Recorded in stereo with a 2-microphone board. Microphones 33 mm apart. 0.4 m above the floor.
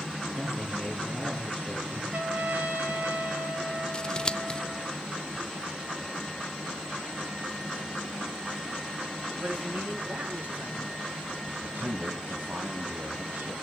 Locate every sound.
0.4 s a man speaking: 15° left (ahead or behind), 7.5 m
2.1 s a trumpet: 55° right (ahead or behind), 2.5 m
3.9 s scissors: 30° left (ahead or behind), 0.6 m
9.4 s a man speaking: 65° right (ahead or behind), 4 m
11.5 s a man speaking: 65° right (ahead or behind), 3 m